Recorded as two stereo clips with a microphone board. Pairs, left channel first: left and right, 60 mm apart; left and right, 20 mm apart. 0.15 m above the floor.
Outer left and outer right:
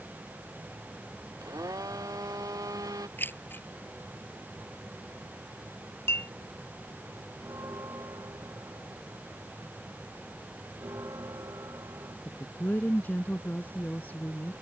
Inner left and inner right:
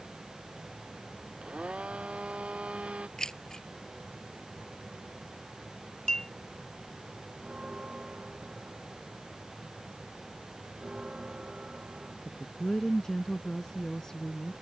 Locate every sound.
1.4 s a blender: 85° right
3.2 s keys jangling: 35° left (ahead or behind)
6.1 s a clink: 40° left (ahead or behind)
7.4 s a bell: 65° right (ahead or behind)
12.2 s a woman speaking: 30° left (ahead or behind)